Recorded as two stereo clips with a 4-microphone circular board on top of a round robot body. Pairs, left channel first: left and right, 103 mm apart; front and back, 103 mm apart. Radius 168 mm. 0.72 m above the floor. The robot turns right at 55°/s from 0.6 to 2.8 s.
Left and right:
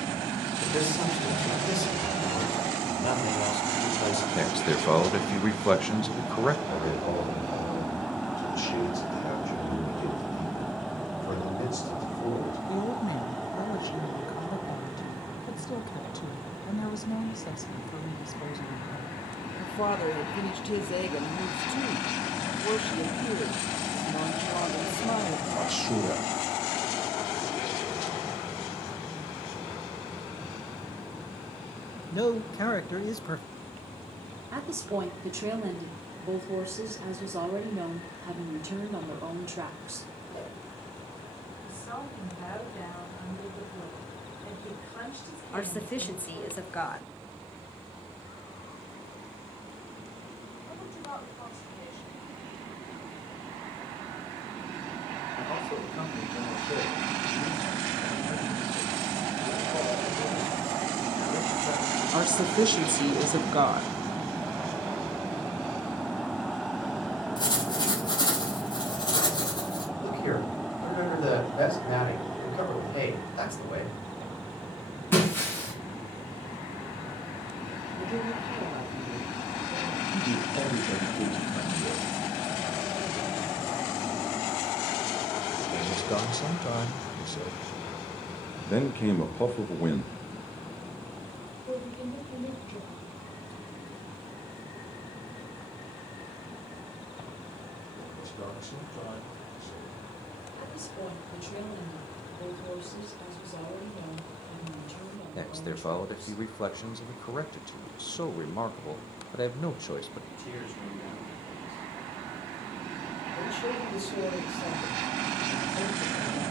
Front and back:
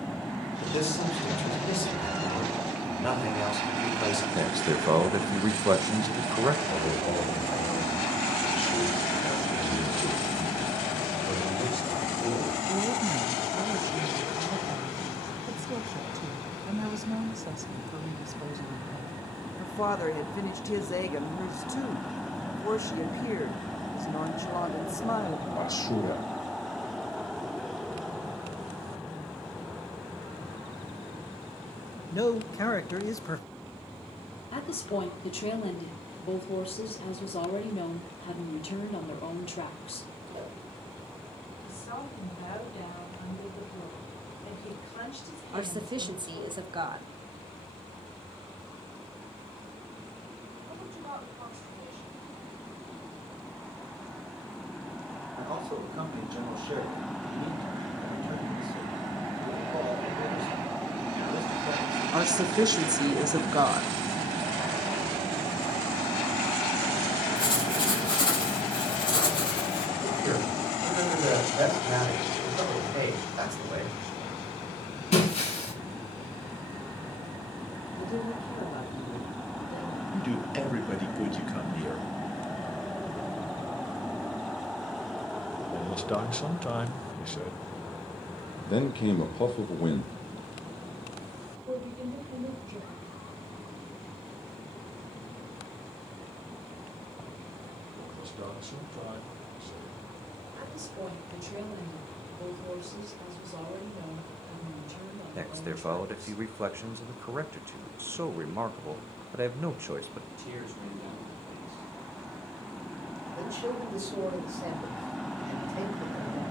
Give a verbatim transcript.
This this nothing else can replace text. There followed a few reflections of the correct and there was no necessity for redisposing of her. Her father had finished his egg and hers too, before she appeared, nonchalant and smiled. Basura. No character is perfect. At this point, the trail ended, both horses, as was already known, having returned on their own tracks. The Sultan bowed down under the brook, and he clenched his hand. Our sufficiency is of God. I also accompanied General Shea. Our sufficiency is of God. Here, put it under the best matting. Cover the page. That's the way. You do everything to become good. It was gone some time, he said. Then came a puff of wind. At this point, the trail ended. Both horses, as was already known, having returned on Next, there followed a few reflections of a correctitude so remarkable that I have no choice but tears ran down my face. Then showed the sword itself.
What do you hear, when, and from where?
0.6 s a man speaking: 30° right, 2.5 m; by 4.2 s 90° left, 2.5 m
4.3 s a man speaking: 170° left, 0.8 m
6.7 s a man speaking: 30° left, 4 m
12.7 s a woman speaking: 130° left, 1.1 m
19.6 s a woman speaking: 60° left, 0.8 m
25.5 s a man speaking: 5° right, 1.3 m
32.1 s a man speaking: 50° left, 0.8 m
34.5 s a woman speaking: 25° right, 1.8 m
40.3 s a whoosh: 140° left, 3 m
41.6 s a woman speaking: 15° left, 3.5 m
45.5 s a woman speaking: 160° left, 1.2 m
50.7 s a woman speaking: 155° left, 4 m
55.4 s a man speaking: 135° left, 3 m
62.1 s a woman speaking: 130° right, 0.9 m
67.4 s writing: 45° left, 2 m
70.0 s a man speaking: 130° left, 4.5 m
75.1 s breaking glass: 20° left, 2.5 m
78.0 s a woman speaking: 40° right, 2.5 m
80.1 s a man speaking: 85° left, 1.4 m
85.7 s a man speaking: 75° left, 1.0 m
88.7 s a man speaking: 25° left, 0.9 m
91.7 s a woman speaking: 125° left, 4 m
97.9 s a man speaking: 145° left, 2.5 m
100.5 s a woman speaking: 120° left, 3.5 m
105.3 s a man speaking: 120° left, 0.9 m
110.3 s a man speaking: 160° left, 4 m
113.3 s a man speaking: 115° left, 3.5 m